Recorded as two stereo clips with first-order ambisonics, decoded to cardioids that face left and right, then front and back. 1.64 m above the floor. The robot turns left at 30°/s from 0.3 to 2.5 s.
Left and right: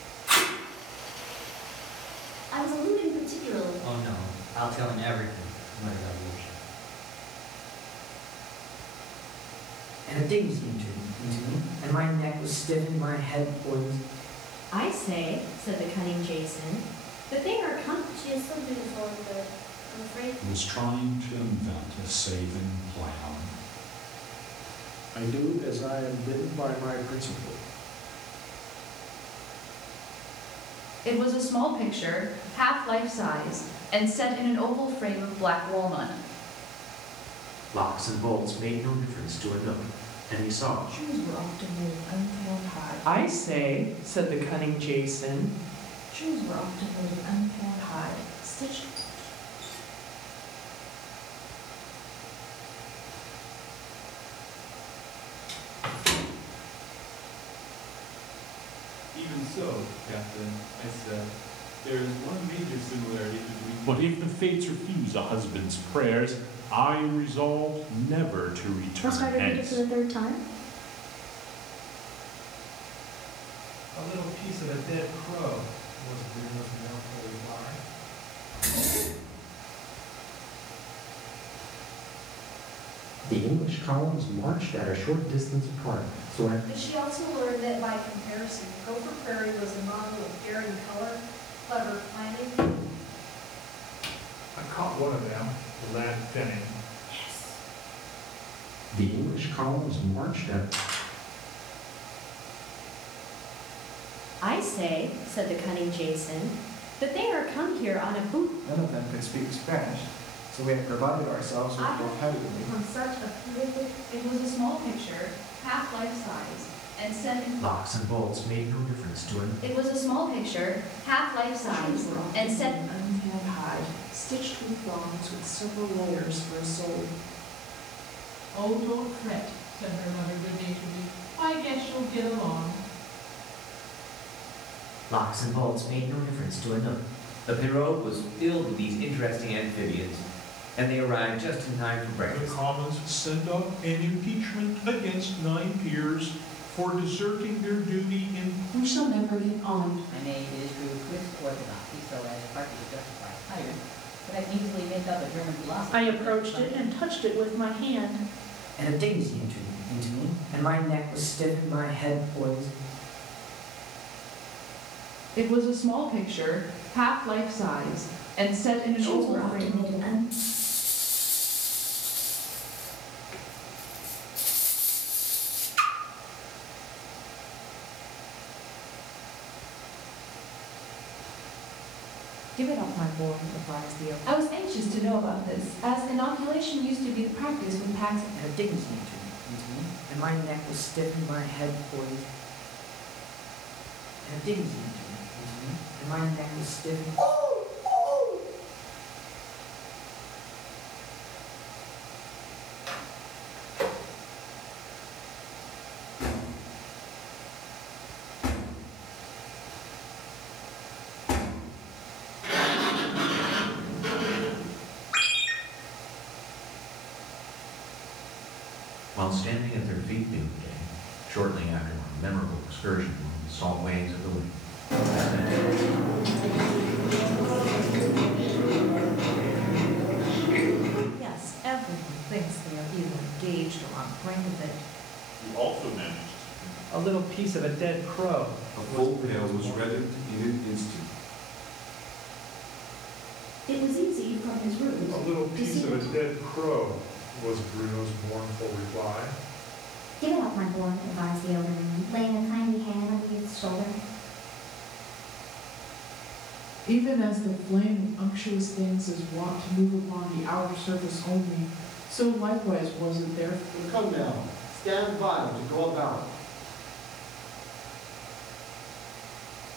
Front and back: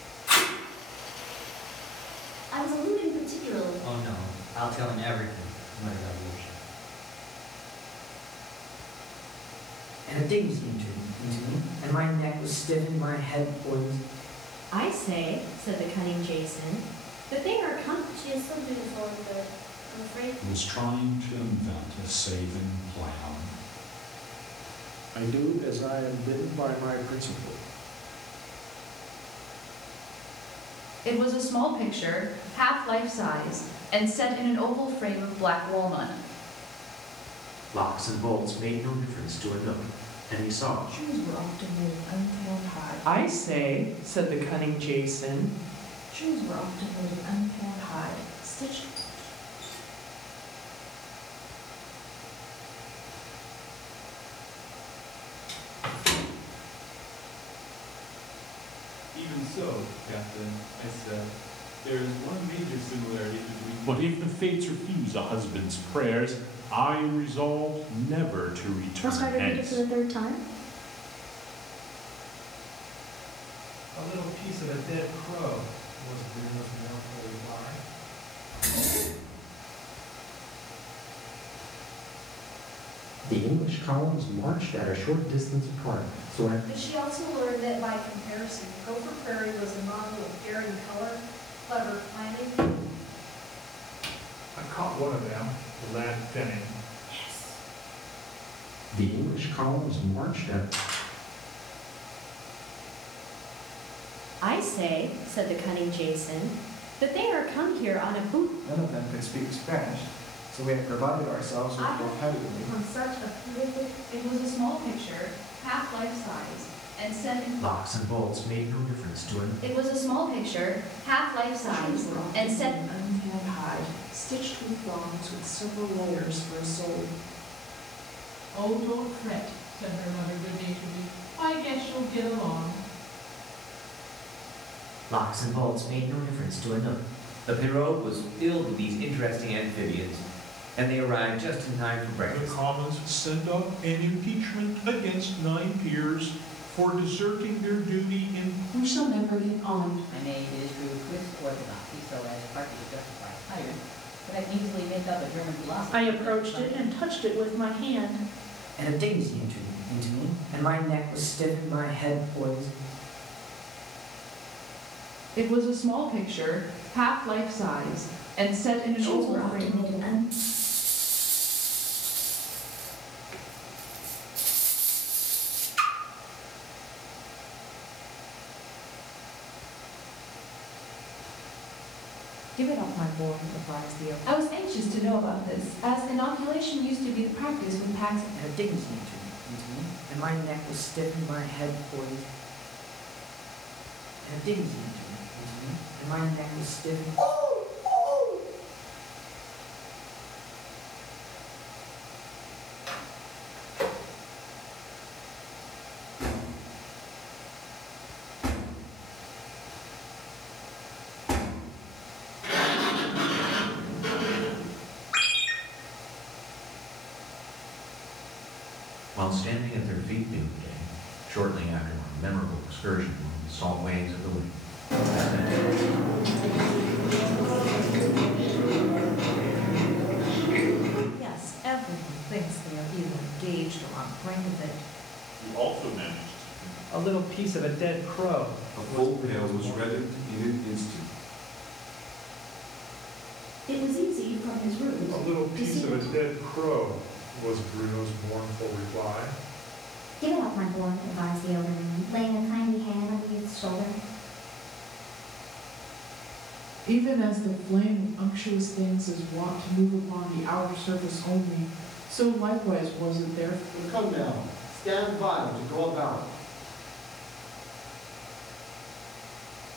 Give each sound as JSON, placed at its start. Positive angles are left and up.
{"t": 0.3, "sound": "tape being pulled", "azimuth_deg": 0, "distance_m": 1.5}
{"t": 2.5, "sound": "a woman speaking", "azimuth_deg": -80, "distance_m": 1.2}
{"t": 3.8, "sound": "a man speaking", "azimuth_deg": -70, "distance_m": 1.2}
{"t": 10.1, "sound": "a man speaking", "azimuth_deg": -50, "distance_m": 1.1}
{"t": 14.7, "sound": "a woman speaking", "azimuth_deg": 155, "distance_m": 0.6}
{"t": 18.1, "sound": "a woman speaking", "azimuth_deg": -155, "distance_m": 1.0}
{"t": 20.4, "sound": "a man speaking", "azimuth_deg": -45, "distance_m": 1.0}
{"t": 25.1, "sound": "a man speaking", "azimuth_deg": 180, "distance_m": 0.6}
{"t": 31.1, "sound": "a woman speaking", "azimuth_deg": 25, "distance_m": 0.7}
{"t": 37.7, "sound": "a man speaking", "azimuth_deg": -65, "distance_m": 1.5}
{"t": 40.9, "sound": "a woman speaking", "azimuth_deg": 0, "distance_m": 0.9}
{"t": 43.0, "sound": "a woman speaking", "azimuth_deg": -135, "distance_m": 0.6}
{"t": 46.1, "sound": "a woman speaking", "azimuth_deg": -75, "distance_m": 1.6}
{"t": 49.0, "sound": "a squeak", "azimuth_deg": -35, "distance_m": 1.0}
{"t": 55.8, "sound": "a drawer", "azimuth_deg": -75, "distance_m": 1.9}
{"t": 59.1, "sound": "a man speaking", "azimuth_deg": -45, "distance_m": 1.1}
{"t": 63.9, "sound": "a man speaking", "azimuth_deg": -105, "distance_m": 0.5}
{"t": 69.0, "sound": "a woman speaking", "azimuth_deg": -125, "distance_m": 0.6}
{"t": 73.9, "sound": "a man speaking", "azimuth_deg": -75, "distance_m": 1.5}
{"t": 78.5, "sound": "a zipper", "azimuth_deg": -25, "distance_m": 1.6}
{"t": 83.2, "sound": "a man speaking", "azimuth_deg": -5, "distance_m": 0.8}
{"t": 86.7, "sound": "a woman speaking", "azimuth_deg": -85, "distance_m": 1.4}
{"t": 92.6, "sound": "a cupboard door", "azimuth_deg": 95, "distance_m": 0.6}
{"t": 94.6, "sound": "a man speaking", "azimuth_deg": 100, "distance_m": 0.8}
{"t": 97.1, "sound": "whispering", "azimuth_deg": -125, "distance_m": 1.0}
{"t": 98.9, "sound": "a man speaking", "azimuth_deg": -50, "distance_m": 1.1}
{"t": 100.7, "sound": "a camera shutter", "azimuth_deg": -70, "distance_m": 1.8}
{"t": 104.4, "sound": "a woman speaking", "azimuth_deg": -165, "distance_m": 0.6}
{"t": 108.7, "sound": "a man speaking", "azimuth_deg": -85, "distance_m": 0.8}
{"t": 111.8, "sound": "a woman speaking", "azimuth_deg": -45, "distance_m": 1.2}
{"t": 114.1, "sound": "a woman speaking", "azimuth_deg": -60, "distance_m": 1.4}
{"t": 117.6, "sound": "a man speaking", "azimuth_deg": -80, "distance_m": 1.5}
{"t": 119.6, "sound": "a woman speaking", "azimuth_deg": 140, "distance_m": 0.7}
{"t": 121.7, "sound": "a woman speaking", "azimuth_deg": -65, "distance_m": 1.1}
{"t": 128.5, "sound": "a woman speaking", "azimuth_deg": -75, "distance_m": 1.6}
{"t": 135.1, "sound": "a man speaking", "azimuth_deg": 115, "distance_m": 0.9}
{"t": 137.5, "sound": "a man speaking", "azimuth_deg": 140, "distance_m": 0.9}
{"t": 142.2, "sound": "a man speaking", "azimuth_deg": 175, "distance_m": 0.6}
{"t": 148.7, "sound": "a woman speaking", "azimuth_deg": -75, "distance_m": 1.5}
{"t": 150.1, "sound": "a man speaking", "azimuth_deg": -15, "distance_m": 1.4}
{"t": 155.9, "sound": "a woman speaking", "azimuth_deg": -115, "distance_m": 0.7}
{"t": 158.8, "sound": "a man speaking", "azimuth_deg": -145, "distance_m": 0.9}
{"t": 165.4, "sound": "a woman speaking", "azimuth_deg": -125, "distance_m": 0.5}
{"t": 169.0, "sound": "a woman speaking", "azimuth_deg": -45, "distance_m": 1.2}
{"t": 170.3, "sound": "a rattle", "azimuth_deg": 145, "distance_m": 0.6}
{"t": 175.8, "sound": "a splash", "azimuth_deg": -100, "distance_m": 0.8}
{"t": 182.6, "sound": "a woman speaking", "azimuth_deg": -45, "distance_m": 0.5}
{"t": 184.3, "sound": "a woman speaking", "azimuth_deg": -25, "distance_m": 1.3}
{"t": 188.3, "sound": "a man speaking", "azimuth_deg": -120, "distance_m": 0.5}
{"t": 194.2, "sound": "a man speaking", "azimuth_deg": -175, "distance_m": 0.7}
{"t": 197.2, "sound": "a bird", "azimuth_deg": -20, "distance_m": 1.7}
{"t": 202.9, "sound": "a microwave", "azimuth_deg": -80, "distance_m": 0.8}
{"t": 206.2, "sound": "knocking", "azimuth_deg": 85, "distance_m": 0.7}
{"t": 212.4, "sound": "a sliding door", "azimuth_deg": -15, "distance_m": 1.6}
{"t": 215.1, "sound": "a ringtone", "azimuth_deg": 45, "distance_m": 0.7}
{"t": 219.2, "sound": "a man speaking", "azimuth_deg": -120, "distance_m": 0.9}
{"t": 224.9, "sound": "chewing", "azimuth_deg": 70, "distance_m": 1.3}
{"t": 231.1, "sound": "a woman speaking", "azimuth_deg": -50, "distance_m": 0.5}
{"t": 235.4, "sound": "a man speaking", "azimuth_deg": -135, "distance_m": 1.0}
{"t": 236.9, "sound": "a man speaking", "azimuth_deg": -40, "distance_m": 0.6}
{"t": 238.8, "sound": "a man speaking", "azimuth_deg": -80, "distance_m": 1.5}
{"t": 243.7, "sound": "a woman speaking", "azimuth_deg": -100, "distance_m": 0.7}
{"t": 245.1, "sound": "a man speaking", "azimuth_deg": 150, "distance_m": 0.8}
{"t": 250.2, "sound": "a woman speaking", "azimuth_deg": -55, "distance_m": 1.1}
{"t": 256.9, "sound": "a woman speaking", "azimuth_deg": 155, "distance_m": 0.7}
{"t": 263.7, "sound": "a man speaking", "azimuth_deg": -70, "distance_m": 1.2}